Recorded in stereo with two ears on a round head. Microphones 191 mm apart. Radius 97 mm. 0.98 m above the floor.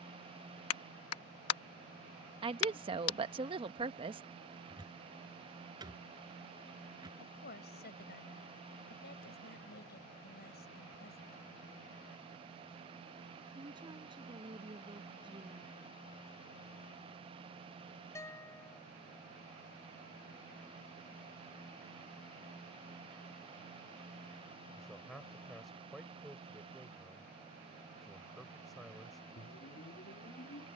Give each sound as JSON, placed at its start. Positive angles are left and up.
{"t": 0.7, "sound": "a clap", "side_deg": 75}
{"t": 2.4, "sound": "a woman speaking", "side_deg": -25}
{"t": 4.7, "sound": "a cupboard door", "side_deg": -20}
{"t": 7.2, "sound": "a woman speaking", "side_deg": 50}
{"t": 13.5, "sound": "a woman speaking", "side_deg": -25}
{"t": 18.1, "sound": "a guitar", "side_deg": 15}
{"t": 24.8, "sound": "a man speaking", "side_deg": 0}
{"t": 29.4, "sound": "a whoosh", "side_deg": 50}